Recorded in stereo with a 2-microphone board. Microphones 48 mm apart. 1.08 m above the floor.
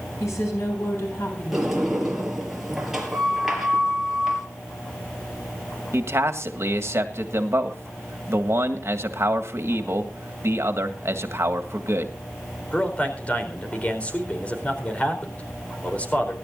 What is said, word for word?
He says no word of happiness. He tacitly accepted them both, the one as a power for evil, the other as a power for good. Earl thanked Diamond and began sweeping as if nothing had happened, while his father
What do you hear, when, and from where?
0.2 s a woman speaking: 75° left (ahead or behind), 9 m
1.5 s a sliding door: 5° right (ahead or behind), 4.5 m
5.9 s a man speaking: 65° right (ahead or behind), 1.7 m
12.7 s a man speaking: 25° left (ahead or behind), 4 m